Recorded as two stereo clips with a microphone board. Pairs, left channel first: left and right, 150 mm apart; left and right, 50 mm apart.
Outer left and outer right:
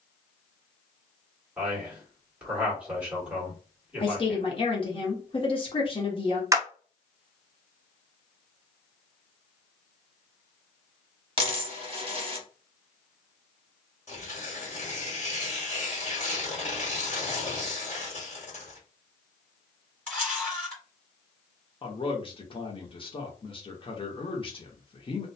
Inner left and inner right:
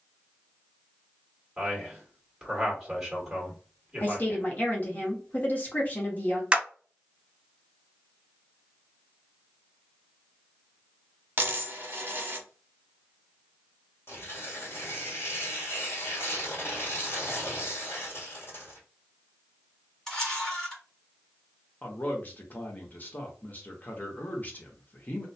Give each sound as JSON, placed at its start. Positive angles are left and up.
{"t": 1.6, "sound": "a man speaking", "side_deg": -10, "distance_m": 1.6}
{"t": 4.0, "sound": "a woman speaking", "side_deg": 35, "distance_m": 1.0}
{"t": 6.5, "sound": "a clap", "side_deg": -20, "distance_m": 0.5}
{"t": 11.4, "sound": "a dropped coin", "side_deg": -40, "distance_m": 0.9}
{"t": 14.1, "sound": "tearing paper", "side_deg": 55, "distance_m": 1.4}
{"t": 20.1, "sound": "a camera shutter", "side_deg": 10, "distance_m": 1.7}
{"t": 21.8, "sound": "a man speaking", "side_deg": 35, "distance_m": 0.8}